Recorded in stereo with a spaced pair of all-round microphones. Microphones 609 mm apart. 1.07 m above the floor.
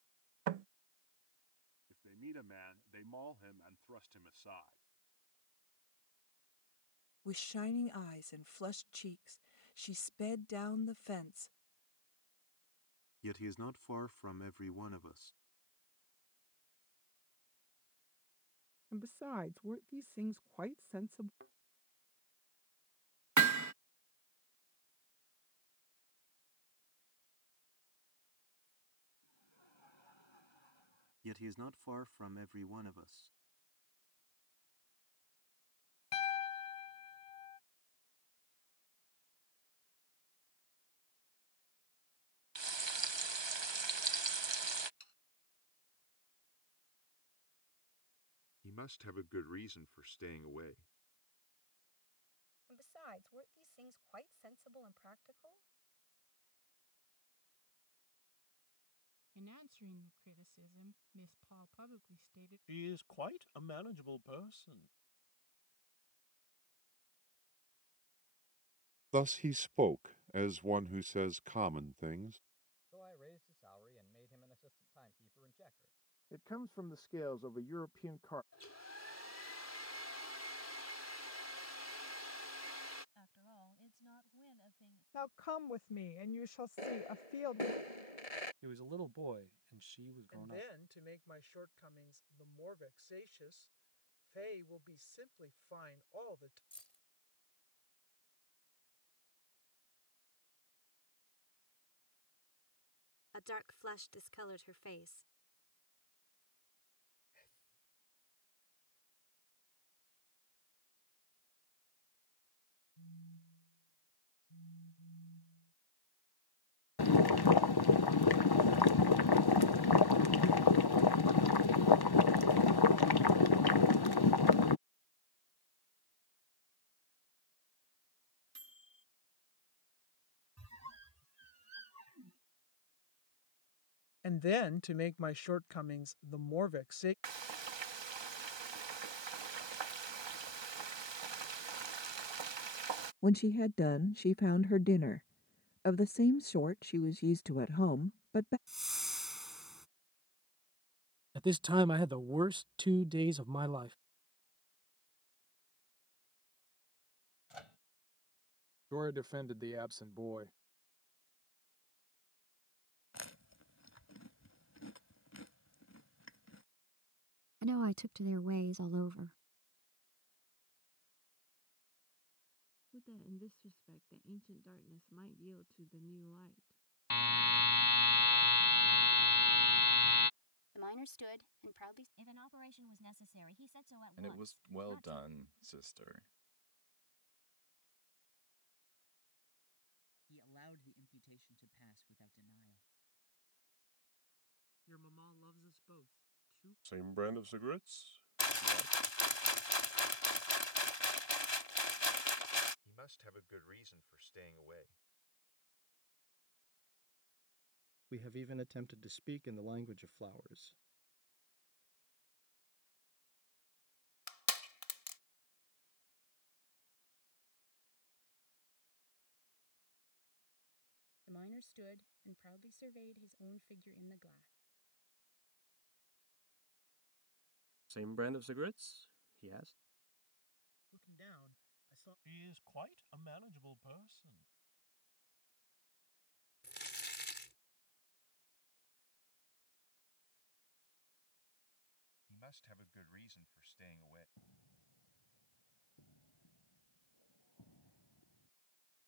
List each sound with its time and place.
0.5 s knocking: 75° right (ahead or behind)
1.9 s a man speaking: 40° right (ahead or behind)
7.2 s a woman speaking: 60° left (ahead or behind)
13.2 s a man speaking: 30° left (ahead or behind)
18.9 s a woman speaking: 5° right (ahead or behind)
21.4 s a thud: 20° right (ahead or behind)
23.4 s hammering: 30° right (ahead or behind)
29.2 s laughter: 45° left (ahead or behind)
31.2 s a man speaking: 35° right (ahead or behind)
36.1 s a piano: 65° left (ahead or behind)
42.5 s frying: 45° right (ahead or behind)
45.0 s sawing: 60° left (ahead or behind)
48.6 s a man speaking: 25° left (ahead or behind)
52.7 s a woman speaking: 65° right (ahead or behind)
59.4 s a woman speaking: 30° right (ahead or behind)
62.7 s a man speaking: 65° left (ahead or behind)
69.1 s a man speaking: 15° right (ahead or behind)
72.9 s a man speaking: centre (ahead or behind)
76.3 s a man speaking: 5° left (ahead or behind)
78.5 s a hair dryer: 25° left (ahead or behind)
83.2 s a woman speaking: 45° left (ahead or behind)
85.1 s a woman speaking: 65° left (ahead or behind)
86.8 s a pop: 75° left (ahead or behind)
88.6 s a man speaking: 45° right (ahead or behind)
90.3 s a woman speaking: 70° left (ahead or behind)
96.7 s keys jangling: 75° left (ahead or behind)
103.3 s a woman speaking: 25° left (ahead or behind)
107.3 s whispering: 15° left (ahead or behind)
113.0 s a phone buzzing: 85° left
117.0 s boiling: 40° left (ahead or behind)
128.6 s a microwave: 50° right (ahead or behind)
130.6 s a squeak: 25° right (ahead or behind)
134.2 s a woman speaking: 65° left (ahead or behind)
137.2 s frying: 50° right (ahead or behind)
143.2 s a woman speaking: 20° left (ahead or behind)
148.7 s a whoosh: centre (ahead or behind)
151.3 s a man speaking: 10° right (ahead or behind)
157.5 s a microwave: 55° left (ahead or behind)
158.9 s a man speaking: 5° right (ahead or behind)
163.1 s chewing: 25° left (ahead or behind)
167.6 s a woman speaking: 30° right (ahead or behind)
172.9 s a woman speaking: centre (ahead or behind)
177.1 s a buzzer: 35° left (ahead or behind)
180.8 s a woman speaking: 40° left (ahead or behind)
182.2 s a woman speaking: 30° right (ahead or behind)
184.2 s a man speaking: 70° right (ahead or behind)
190.3 s a man speaking: 35° left (ahead or behind)
194.9 s a woman speaking: 25° left (ahead or behind)
196.8 s a man speaking: 65° right (ahead or behind)
198.4 s a rattle: 45° left (ahead or behind)
202.8 s a man speaking: 70° left (ahead or behind)
208.1 s a man speaking: 20° right (ahead or behind)
214.3 s crushing: 70° left (ahead or behind)
221.3 s a woman speaking: 60° left (ahead or behind)
227.9 s a man speaking: 25° right (ahead or behind)
230.9 s a man speaking: 65° left (ahead or behind)
232.2 s a man speaking: 40° right (ahead or behind)
236.6 s crumpling: 15° left (ahead or behind)
242.3 s a man speaking: 85° left
244.4 s footsteps: 55° left (ahead or behind); by 248.5 s 40° left (ahead or behind)